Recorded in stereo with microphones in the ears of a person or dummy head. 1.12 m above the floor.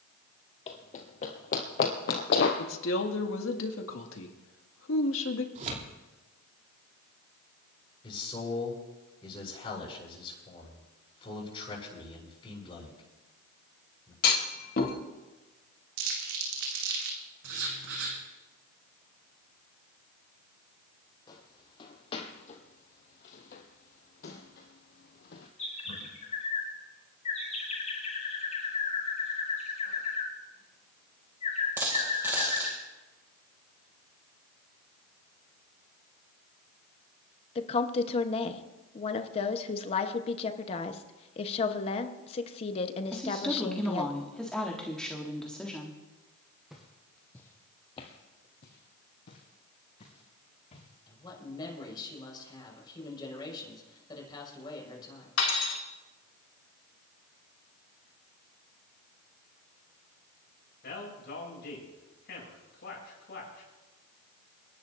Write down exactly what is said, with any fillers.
But still there was a difficulty. Whom should the... His soul is as hellish as his form, full of treachery and fiend-like. The Comte de Tournay, one of those whose life would be jeopardized if Chauvelin succeeded in As establishing... As he stood looking the... along, his attitude showed indecision. And what memories she must have of human generations that had passed away in her time. Bell, dong, ding. Hammer, clash, clash.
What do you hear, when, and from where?
0.7 s running footsteps: 40° left (ahead or behind), 1.5 m; by 2.5 s 60° left (ahead or behind), 2 m
2.6 s a woman speaking: 75° left (ahead or behind), 1.9 m
5.5 s tearing paper: 45° right (ahead or behind), 3 m
8.0 s a man speaking: 30° left (ahead or behind), 8 m
14.2 s a clunk: 55° left (ahead or behind), 1.9 m
16.0 s crumpling: 70° right (ahead or behind), 2.5 m
17.4 s writing: 65° right (ahead or behind), 3.5 m
21.3 s footsteps: 25° left (ahead or behind), 2.5 m; by 25.5 s 50° left (ahead or behind), 2 m
25.6 s a bird: 45° left (ahead or behind), 4.5 m
31.8 s a dropped coin: 10° right (ahead or behind), 2 m
37.5 s a woman speaking: 30° left (ahead or behind), 1.0 m
43.1 s a woman speaking: 5° left (ahead or behind), 1.8 m
46.7 s footsteps: centre (ahead or behind), 2.5 m; by 50.9 s 40° left (ahead or behind), 4.5 m
51.1 s a man speaking: 25° left (ahead or behind), 5.5 m
55.4 s cutlery clinking: 75° left (ahead or behind), 1.9 m
60.8 s a man speaking: 60° left (ahead or behind), 7.5 m